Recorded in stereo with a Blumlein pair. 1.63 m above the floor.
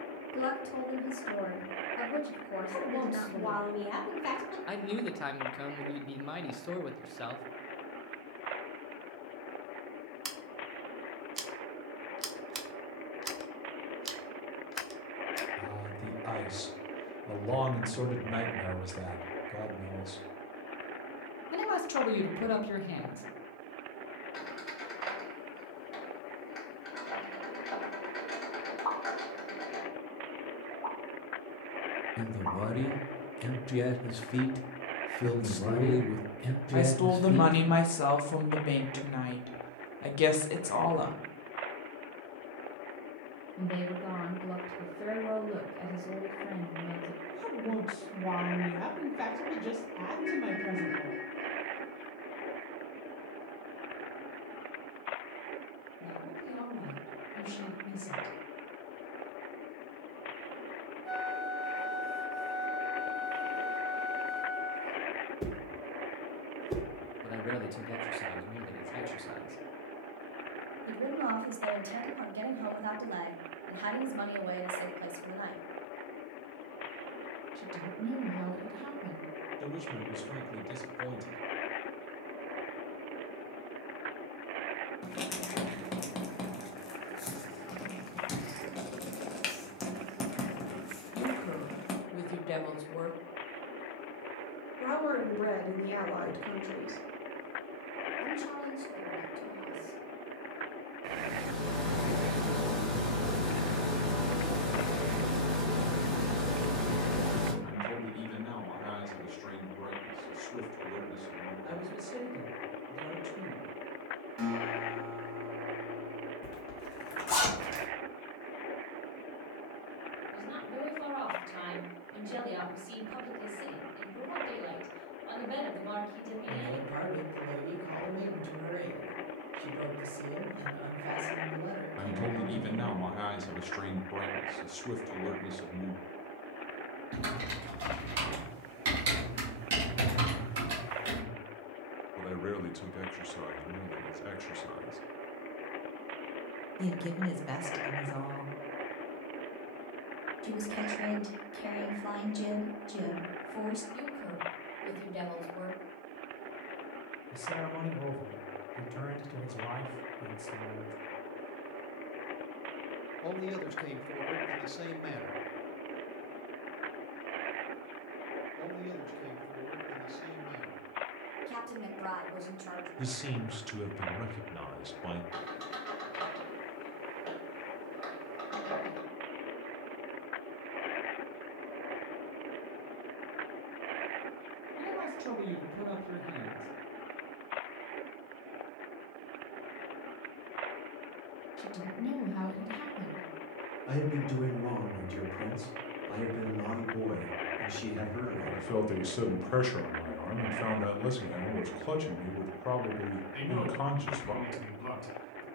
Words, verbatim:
Gluck told them his story, of which, of course, they did not swallow me up. In fact, I knew the time would come when you'd be mighty sore with yourself. Ah, the ice. A long and sordid nightmare was that. God knows. When I must trouble you to put up your hands. And the body, empty at his feet, filled slowly with empty. I stole the feet. money myself from the bank tonight. I guess it's all up. When they were gone, Gluck took a farewell look at his old friend and melted. That won't swallow me up. In fact, it will just add to my present hope. That will be all right. You shan't miss it. Took exercise more than its exercise. He'd ridden off as though intent upon getting home without delay and hiding his money away in a safe place for the night. She didn't know how it would happen. The witchman was frankly disappointed. You heard with your devil's work. Flour and bread in the Allied countries. Unchallenged, they were back to us. Told me even now my eyes have a strange brightness, a swift alertness of moment. I was mistaken. There are two. It was not very far off the time when Jelliot was seen publicly sitting in broad daylight on the bed of the Marquis de Mienne. Pardon, the lady called me to her aid. She broke the seal and unfastened the letter. I'm told that even now my eyes have a strange brightness, a swift alertness of mood. But I rarely took exercise more than its exercise. He had given his best and his all. She was catch-rigged, carrying flying jib, jib, forced euchre with your devil's work. The ceremony over, he turned to his wife and smiled. All the others came forward in the same manner. All the others came forward in the same manner. Captain McBride was in charge. This seems to have been recognized by... I must trouble you to put up your hands. She didn't know how it had happened. I had been doing wrong, my dear prince. I had been a naughty boy, and she had heard of it. I felt a sudden pressure on my arm and found that Lessingham was clutching me with probably unconscious violence.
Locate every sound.
0.3 s a woman speaking: 60° left, 0.7 m
2.6 s a woman speaking: 40° left, 0.9 m
4.7 s a man speaking: 20° left, 0.5 m
10.2 s scissors: 20° right, 0.5 m
15.6 s a man speaking: 10° left, 0.9 m
21.5 s a man speaking: 65° left, 0.5 m
24.3 s a squeak: 10° left, 1.6 m
28.9 s a pop: 25° left, 2.0 m
32.2 s a man speaking: 35° left, 0.6 m
35.2 s a man speaking: 30° left, 0.8 m
36.7 s a woman speaking: 55° left, 0.5 m
43.6 s a woman speaking: 15° left, 0.6 m
47.2 s a woman speaking: straight ahead, 0.8 m
50.1 s a ringtone: 15° left, 2.0 m
56.0 s a woman speaking: 55° left, 1.4 m
61.0 s a flute: 10° right, 0.7 m
65.4 s a whoosh: 5° right, 0.6 m
67.2 s a man speaking: 40° left, 0.5 m
70.9 s a woman speaking: 65° right, 0.5 m
77.5 s a woman speaking: 40° right, 0.6 m
79.6 s a man speaking: 10° left, 0.9 m
85.0 s writing: 20° left, 0.8 m
91.1 s a woman speaking: 45° left, 0.8 m
94.8 s a woman speaking: 60° left, 0.8 m
98.2 s a woman speaking: 40° left, 1.2 m
101.0 s a rattle: 5° left, 1.6 m
107.6 s a man speaking: 25° left, 1.8 m
111.6 s a woman speaking: 5° right, 1.3 m
114.4 s a guitar: 25° right, 1.7 m
116.4 s a zipper: 40° left, 1.4 m
120.3 s a woman speaking: 50° right, 1.8 m
126.5 s a man speaking: 65° right, 1.1 m
132.0 s a man speaking: 15° left, 0.6 m
137.1 s typing on a keyboard: 50° right, 1.3 m
142.2 s a man speaking: 25° left, 0.5 m
146.8 s a woman speaking: 15° left, 0.8 m
150.4 s a woman speaking: 10° left, 1.9 m
153.9 s a woman speaking: 25° left, 1.7 m
157.3 s a man speaking: 20° left, 0.9 m
163.2 s a man speaking: 35° left, 0.6 m
168.6 s a man speaking: 40° right, 1.0 m
171.5 s a woman speaking: 35° right, 1.1 m
173.0 s a man speaking: 15° right, 0.6 m
175.3 s a squeak: 30° right, 1.7 m
184.8 s a man speaking: 50° right, 0.5 m
191.6 s a woman speaking: 30° left, 1.0 m
193.9 s a man speaking: 35° left, 1.6 m
198.5 s a man speaking: 30° left, 0.8 m
203.3 s a man speaking: 25° left, 2 m